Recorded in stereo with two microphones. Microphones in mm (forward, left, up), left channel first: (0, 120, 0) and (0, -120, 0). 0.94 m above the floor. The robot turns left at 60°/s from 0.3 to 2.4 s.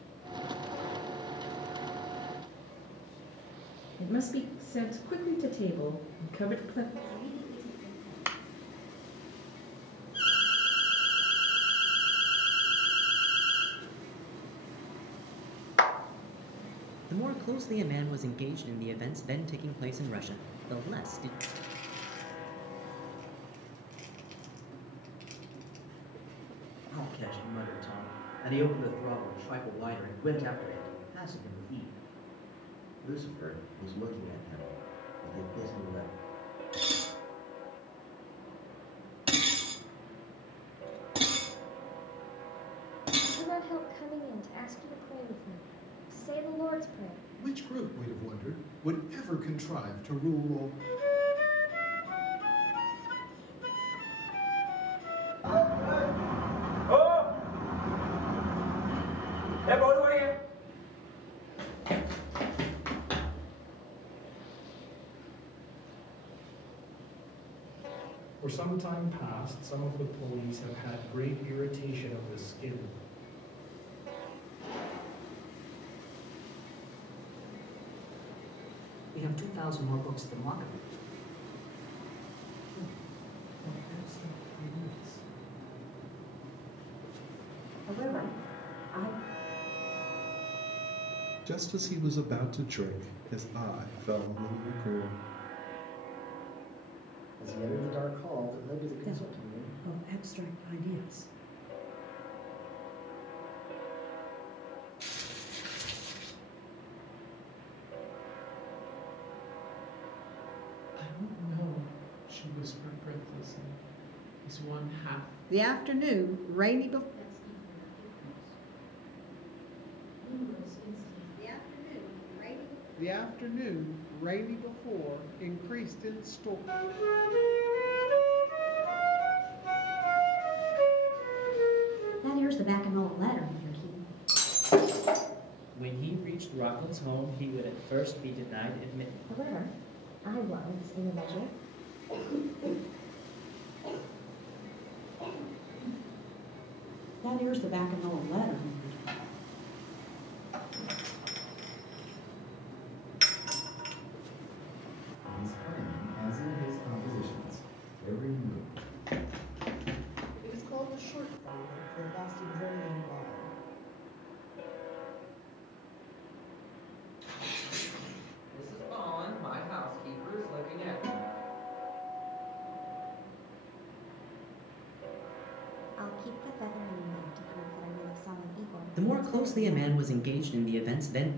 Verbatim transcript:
It must be sent quickly to table and covered clip. The more closely a man was engaged in the events then taking place in Russia, the less did... I'll catch him, muttered Tom, and he opened the throttle a trifle wider and went after him, passing him with ease. Lucifer was looking at him with a hissing lip. I cannot help coming in to ask you to pray with me. Say the Lord's Prayer. Which group, we'd have wondered, would ever contrive to rule all... Oh! Hey, boy, what are you? For some time past, some of the police have had great irritation of the skin. We have two thousand more books to market. Hmm. Well, perhaps the police. However, I... Just as he was about to drink, his eye fell on the little girl. As he entered the dark hall that led to the consulting room of abstract ideas. She whispered breathlessly, as one half. The afternoon, rainy before. The afternoon, rainy before. The afternoon, rainy before, increased in storm. Now here's the back and roll letter, Mister Keaton. When he reached Rockland's home, he would at first be denied admittance. However, I was in a measure. Now here's the back and roll letter. His playing, as in his compositions, every move. It is called the short prelude, for it lasted a very long while. Missus Bond, my housekeeper, is looking at me. Keep the feather in mind to prove that I really saw an eagle. The more closely a man was engaged in the events then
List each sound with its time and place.
4.0 s a woman speaking: 50° left (ahead or behind), 0.7 m
6.9 s a woman speaking: 35° left (ahead or behind), 2.5 m
8.3 s a clap: 10° right (ahead or behind), 0.5 m
10.1 s an alarm: 25° left (ahead or behind), 3.5 m
15.8 s a clap: 50° left (ahead or behind), 0.8 m
17.1 s a man speaking: 45° right (ahead or behind), 0.5 m
21.4 s crushing: 35° right (ahead or behind), 1.0 m
26.9 s a man speaking: 75° left (ahead or behind), 1.5 m
33.0 s a man speaking: 70° left (ahead or behind), 1.7 m
36.7 s dishes clattering: 25° right (ahead or behind), 0.6 m
43.2 s a woman speaking: 15° left (ahead or behind), 0.8 m
47.4 s a man speaking: 5° left (ahead or behind), 2.5 m
50.8 s a flute: 55° left (ahead or behind), 0.5 m
55.4 s a shout: 10° right (ahead or behind), 1.8 m
61.6 s running footsteps: 25° left (ahead or behind), 2.5 m; by 63.4 s 5° left (ahead or behind), 2.5 m
68.4 s a man speaking: 30° left (ahead or behind), 3 m
74.6 s a gunshot: 20° left (ahead or behind), 4 m
79.1 s a man speaking: 20° left (ahead or behind), 2.5 m
82.7 s a man speaking: 20° left (ahead or behind), 3 m
87.9 s a woman speaking: 10° right (ahead or behind), 2.5 m
89.2 s a violin: 30° left (ahead or behind), 2.5 m
91.5 s a man speaking: 45° right (ahead or behind), 0.8 m
97.4 s a man speaking: 10° right (ahead or behind), 1.9 m
99.0 s a man speaking: 40° right (ahead or behind), 0.8 m
105.0 s crumpling: 45° left (ahead or behind), 1.5 m
111.0 s a woman speaking: 45° right (ahead or behind), 1.5 m
115.5 s a woman speaking: 70° right (ahead or behind), 0.6 m
117.1 s a woman speaking: 35° left (ahead or behind), 3.5 m
121.3 s a woman speaking: 45° left (ahead or behind), 3.5 m
123.0 s a woman speaking: 35° left (ahead or behind), 0.7 m
126.7 s a flute: 50° left (ahead or behind), 1.8 m
132.2 s a woman speaking: 65° left (ahead or behind), 1.4 m
134.3 s breaking glass: 20° left (ahead or behind), 2 m
135.8 s a man speaking: 40° right (ahead or behind), 1.1 m
139.3 s a woman speaking: 20° right (ahead or behind), 1.2 m
142.1 s a cough: 20° left (ahead or behind), 4 m
147.2 s a woman speaking: 25° left (ahead or behind), 1.4 m
149.1 s footsteps: 20° left (ahead or behind), 4 m; by 151.2 s centre (ahead or behind), 4.5 m
150.5 s a doorbell: 30° right (ahead or behind), 0.8 m
155.3 s a man speaking: 15° left (ahead or behind), 4 m
158.8 s running footsteps: 25° left (ahead or behind), 1.3 m; by 160.3 s 15° right (ahead or behind), 1.4 m
160.4 s a woman speaking: 30° left (ahead or behind), 2.5 m
167.2 s a sneeze: 40° left (ahead or behind), 3.5 m
168.5 s a woman speaking: 5° right (ahead or behind), 3.5 m
171.0 s a guitar: 5° left (ahead or behind), 2.5 m
176.0 s a woman speaking: 20° right (ahead or behind), 1.1 m
179.0 s a man speaking: 40° right (ahead or behind), 0.9 m